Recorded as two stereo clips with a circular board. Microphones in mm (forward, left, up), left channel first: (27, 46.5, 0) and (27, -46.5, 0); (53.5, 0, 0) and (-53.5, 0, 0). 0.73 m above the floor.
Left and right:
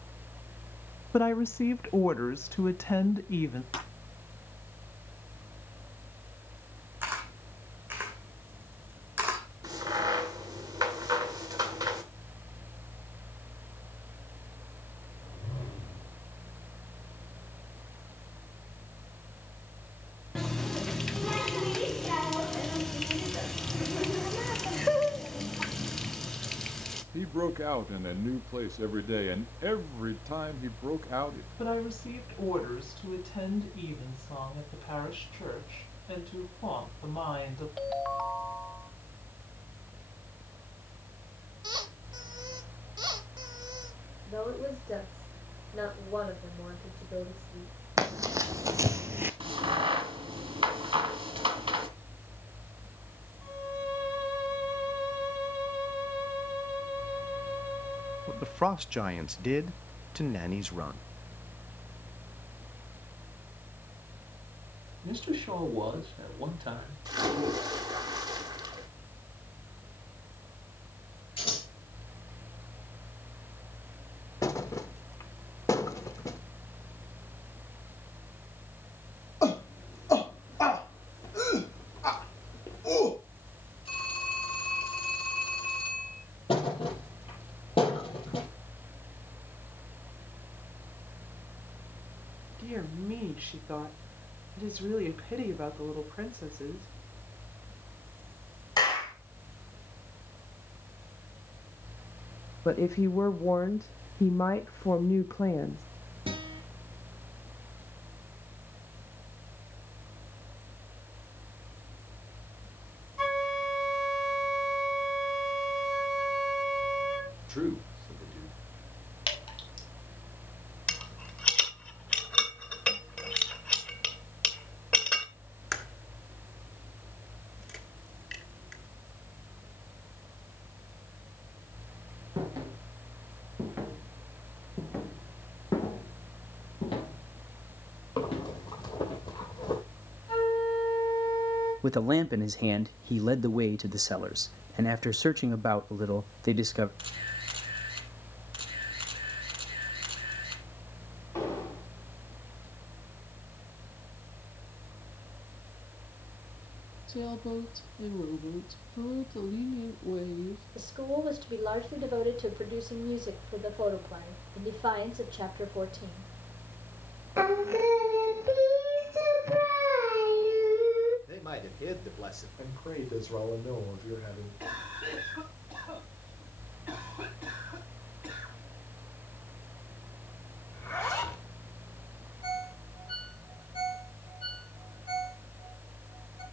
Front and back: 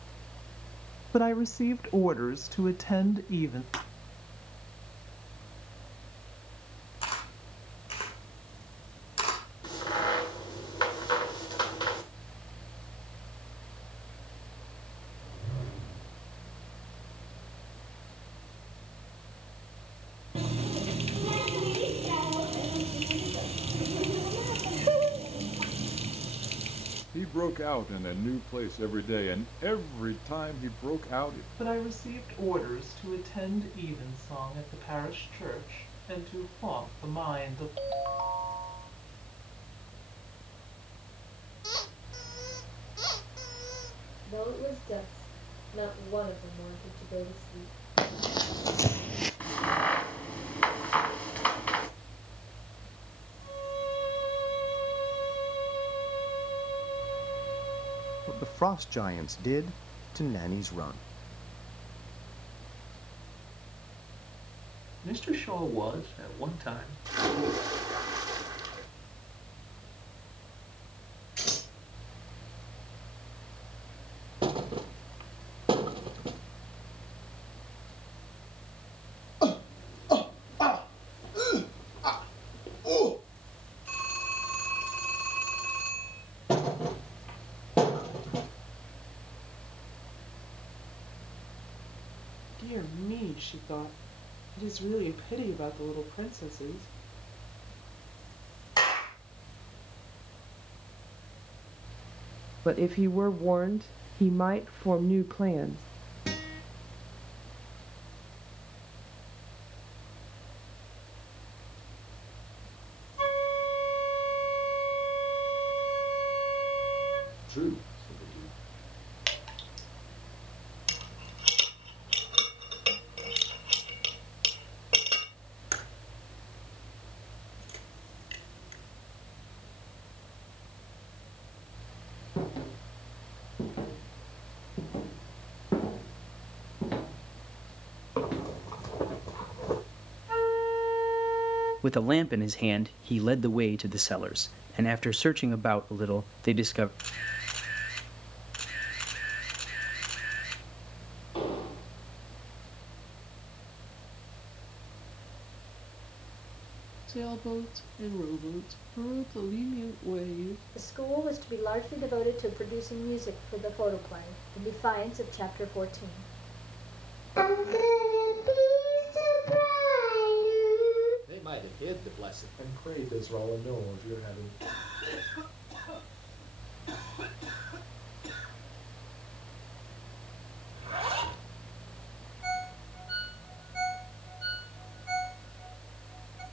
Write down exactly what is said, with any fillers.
but I received orders to attend even. He broke out in a new place every day, and every time he broke out... It... But I received orders to attend evensong at the parish church and to haunt the mind of... Though it was dusk, not one of them wanted to go to sleep. What the frost giants did to Nanny's Run. Mister Shaw was, at one time, Dear me, she thought, it is really a pity about the little princesses. But if he were warned, he might form new plans. True, said the Duke. With a lamp in his hand, he led the way to the cellars, and after searching about a little, they discovered... sailboats and rowboats rode the lenient wave. The school was to be largely devoted to producing music for the photoplay, in defiance of Chapter fourteen. I'm gonna be surprised. They might have hid the blessed and prayed as well and know if you're having...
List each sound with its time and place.
1.1 s a woman speaking: 40° left, 0.7 m
3.7 s crushing: 90° left, 4.5 m
7.0 s a camera shutter: 25° right, 3 m
9.6 s a crack: 45° right, 2 m
15.2 s a whoosh: 60° left, 4 m
20.4 s a running tap: 175° left, 0.7 m
27.1 s a man speaking: 50° right, 0.8 m
31.6 s a woman speaking: 80° left, 6 m
37.8 s a ringtone: straight behind, 0.9 m
41.6 s a squeak: 50° right, 1.3 m
44.3 s a woman speaking: 10° left, 2 m
48.0 s running footsteps: 35° right, 1.7 m; by 49.3 s 100° right, 0.7 m
49.4 s a crack: 75° right, 1.5 m
53.4 s a violin: 15° right, 6 m
58.3 s a man speaking: 15° right, 0.5 m
65.0 s a man speaking: 100° right, 3 m
67.0 s a splash: 125° right, 1.7 m
71.4 s scissors: 80° left, 5.5 m
74.4 s a thud: 140° left, 0.8 m
79.4 s a shout: 40° left, 2 m
83.8 s a phone ringing: 75° left, 6 m
86.5 s a thud: 80° left, 5.5 m
92.6 s a woman speaking: 20° right, 1.8 m
98.8 s a clap: 50° left, 5 m
102.7 s a woman speaking: 100° left, 0.6 m
106.3 s a guitar: 95° right, 2.5 m
113.2 s a flute: 5° right, 1.3 m
117.5 s a man speaking: 10° right, 3 m
119.3 s dripping: 85° left, 2.5 m
120.9 s a rattle: 165° left, 2 m
125.7 s a crack: 175° left, 1.7 m
132.4 s footsteps: 40° right, 4 m; by 139.2 s 100° left, 5 m
138.2 s breathing: 55° left, 2.5 m
140.3 s a flute: 95° left, 5 m
141.8 s a man speaking: 100° right, 0.5 m
147.0 s a camera shutter: 85° right, 1.4 m
151.3 s an explosion: 30° left, 4.5 m
157.1 s a woman speaking: 80° left, 1.3 m
160.8 s a woman speaking: 60° right, 2.5 m
167.4 s singing: 45° right, 0.8 m
171.3 s a man speaking: 140° left, 1.6 m
172.6 s a man speaking: 45° left, 3.5 m
174.6 s a cough: 20° right, 6 m
180.7 s a zipper: 150° left, 2.5 m
182.4 s a ringtone: 100° left, 5.5 m